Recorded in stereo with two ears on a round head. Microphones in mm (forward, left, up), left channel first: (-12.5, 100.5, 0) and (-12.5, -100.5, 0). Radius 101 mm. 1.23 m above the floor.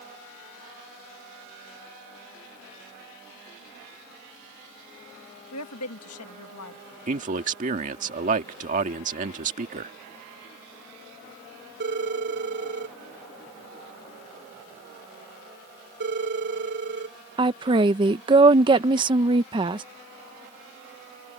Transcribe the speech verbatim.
We are forbidden to shed your blood. Painful experience alike to audience and to speaker. I pray thee, go and get me some repast.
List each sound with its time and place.
5.5 s a woman speaking: 75° left (ahead or behind)
7.1 s a man speaking: 35° right (ahead or behind)
11.8 s a phone ringing: 55° right (ahead or behind)
17.4 s a woman speaking: 20° right (ahead or behind)